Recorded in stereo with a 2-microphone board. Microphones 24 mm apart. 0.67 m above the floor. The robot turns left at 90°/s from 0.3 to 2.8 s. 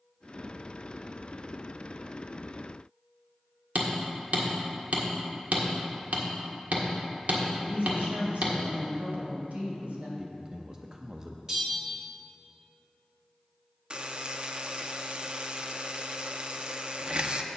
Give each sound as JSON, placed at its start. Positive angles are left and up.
{"t": 3.8, "sound": "hammering", "side_deg": -65, "distance_m": 1.5}
{"t": 7.6, "sound": "a woman speaking", "side_deg": -60, "distance_m": 2.5}
{"t": 10.2, "sound": "a man speaking", "side_deg": -25, "distance_m": 0.5}
{"t": 11.5, "sound": "a bell", "side_deg": -25, "distance_m": 1.4}
{"t": 13.9, "sound": "a buzzer", "side_deg": -40, "distance_m": 0.5}